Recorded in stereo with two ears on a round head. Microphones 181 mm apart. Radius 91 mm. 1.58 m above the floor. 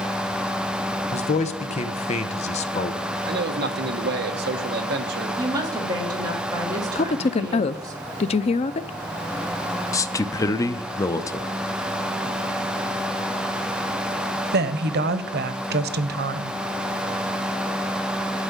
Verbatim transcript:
His voice became faint as he spoke. I know of nothing in the way of social adventure. You must have been enough by this time. Papa took an oath. Did you hear of it? Stupidity, militant. Then he dodged back just in time.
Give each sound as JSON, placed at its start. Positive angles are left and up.
{"t": 1.1, "sound": "a man speaking", "side_deg": 35, "distance_m": 0.9}
{"t": 3.3, "sound": "a man speaking", "side_deg": -60, "distance_m": 1.2}
{"t": 5.4, "sound": "a woman speaking", "side_deg": -20, "distance_m": 3.0}
{"t": 7.0, "sound": "a woman speaking", "side_deg": 35, "distance_m": 0.5}
{"t": 9.9, "sound": "a man speaking", "side_deg": 15, "distance_m": 0.6}
{"t": 14.5, "sound": "a woman speaking", "side_deg": -55, "distance_m": 0.9}